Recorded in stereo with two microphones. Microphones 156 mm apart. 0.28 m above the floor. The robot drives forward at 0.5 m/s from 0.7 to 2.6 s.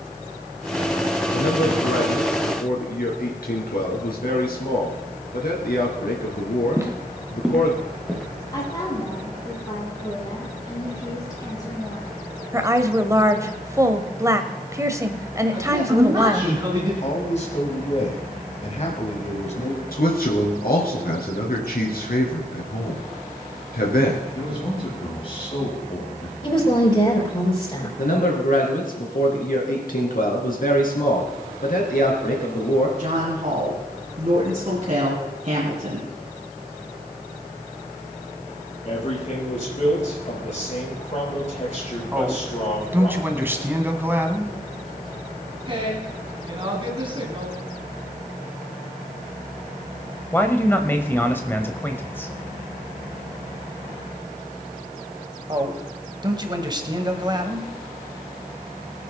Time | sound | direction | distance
1.3 | a man speaking | 70° left (ahead or behind) | 3.5 m
6.8 | footsteps | 20° right (ahead or behind) | 1.8 m
8.5 | a woman speaking | 25° left (ahead or behind) | 6.5 m
12.5 | a woman speaking | 20° right (ahead or behind) | 1.0 m
15.5 | a man speaking | 30° right (ahead or behind) | 2.5 m
17.0 | a man speaking | 45° left (ahead or behind) | 2.0 m
19.9 | a man speaking | 75° left (ahead or behind) | 3.5 m
24.3 | a man speaking | 35° left (ahead or behind) | 6.5 m
26.4 | a woman speaking | 35° left (ahead or behind) | 5 m
28.0 | a man speaking | 65° left (ahead or behind) | 3.5 m
33.0 | a woman speaking | 45° right (ahead or behind) | 3 m
38.9 | a man speaking | 45° left (ahead or behind) | 5 m
42.1 | a man speaking | 15° right (ahead or behind) | 1.7 m
45.7 | a woman speaking | 35° right (ahead or behind) | 2.5 m
50.3 | a man speaking | 15° left (ahead or behind) | 1.0 m
55.5 | a man speaking | 30° right (ahead or behind) | 1.5 m